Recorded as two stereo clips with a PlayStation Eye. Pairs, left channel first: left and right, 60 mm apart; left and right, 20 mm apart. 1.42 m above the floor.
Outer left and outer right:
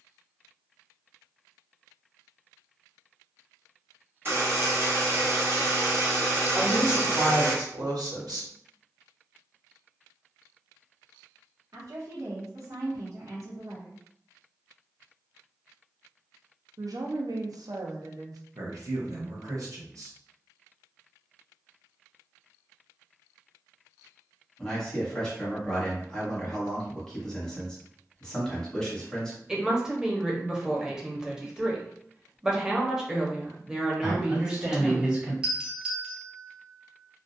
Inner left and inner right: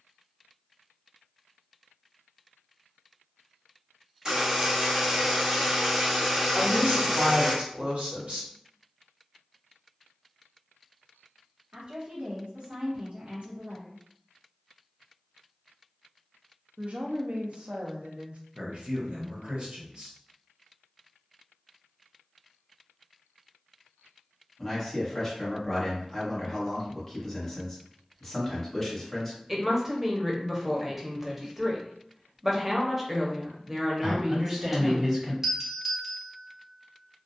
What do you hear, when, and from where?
4.2 s a buzzer: 35° right (ahead or behind), 1.4 m
6.5 s a woman speaking: 85° right, 1.1 m
11.7 s a woman speaking: 55° right (ahead or behind), 0.8 m
16.8 s a woman speaking: 70° right (ahead or behind), 0.6 m
18.6 s a man speaking: 60° right (ahead or behind), 1.0 m
24.6 s a man speaking: 10° left (ahead or behind), 1.2 m
29.5 s a woman speaking: 10° right (ahead or behind), 0.7 m
34.0 s a man speaking: 15° right (ahead or behind), 1.3 m
35.4 s a doorbell: 15° right (ahead or behind), 0.7 m